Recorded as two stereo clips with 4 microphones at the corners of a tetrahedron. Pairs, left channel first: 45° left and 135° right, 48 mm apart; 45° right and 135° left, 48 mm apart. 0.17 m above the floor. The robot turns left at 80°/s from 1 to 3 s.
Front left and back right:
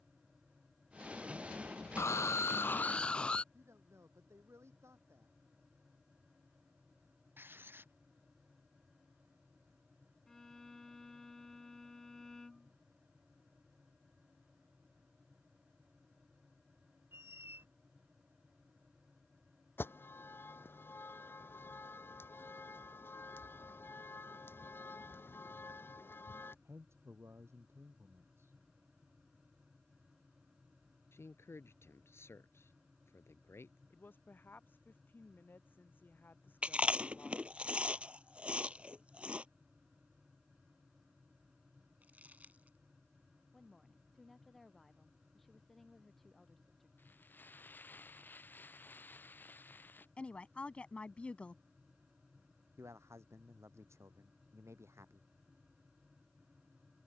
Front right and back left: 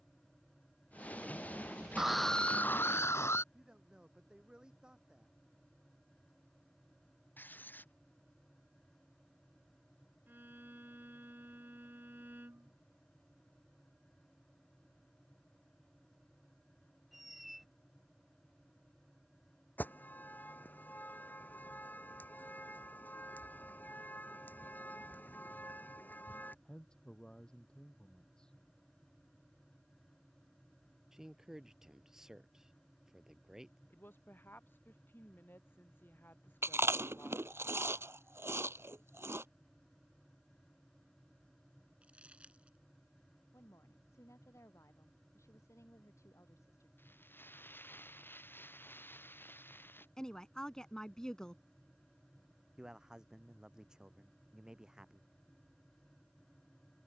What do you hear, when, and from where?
2.0 s a scream: 60° left; by 3.4 s 20° right
3.5 s a man speaking: 150° right
7.4 s writing: 95° right
10.3 s a violin: 120° left
17.1 s a squeak: 140° right
19.8 s an alarm: 5° left
26.6 s a man speaking: 115° right
31.1 s a man speaking: 55° left
33.9 s a woman speaking: straight ahead
36.6 s chewing: 160° left
42.0 s crumpling: 175° right
43.5 s a woman speaking: 40° right
47.0 s frying: straight ahead
50.2 s a woman speaking: 15° left
52.8 s a man speaking: 150° right